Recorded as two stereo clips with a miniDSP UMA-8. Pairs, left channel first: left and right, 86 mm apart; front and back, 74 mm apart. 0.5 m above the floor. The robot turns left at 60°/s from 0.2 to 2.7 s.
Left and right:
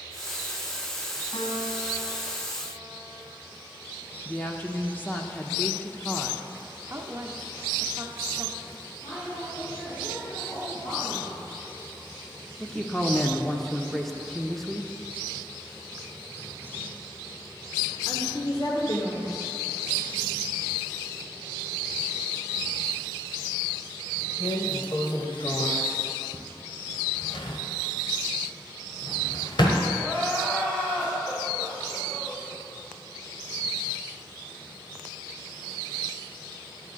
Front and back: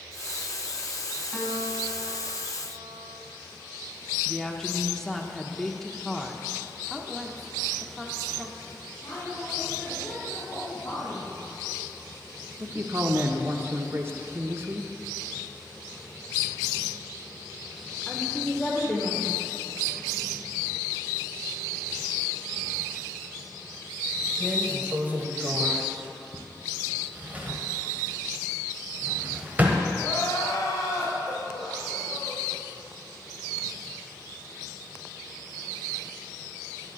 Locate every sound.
1.3 s a piano: 85° left, 2.5 m; by 3.1 s straight ahead, 2.5 m
4.2 s a woman speaking: 80° left, 0.8 m
6.9 s a woman speaking: 95° right, 1.0 m
9.0 s a woman speaking: 55° left, 4 m
12.6 s a man speaking: 175° left, 0.8 m
18.1 s a woman speaking: 70° left, 1.3 m
24.4 s a drawer: 115° left, 1.2 m
30.0 s crying: 15° left, 2.5 m